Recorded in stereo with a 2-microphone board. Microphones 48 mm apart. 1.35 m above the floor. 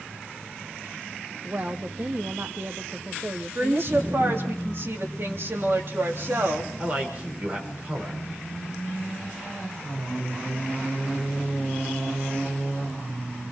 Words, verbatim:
Well, but then you will not be able to fulfill your For insofar as we conceive a thing similar to ourselves. I like you have color.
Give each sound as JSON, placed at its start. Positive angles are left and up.
{"t": 1.4, "sound": "a woman speaking", "side_deg": -40, "distance_m": 0.7}
{"t": 3.5, "sound": "a woman speaking", "side_deg": -50, "distance_m": 2.5}
{"t": 6.8, "sound": "a man speaking", "side_deg": -25, "distance_m": 6.0}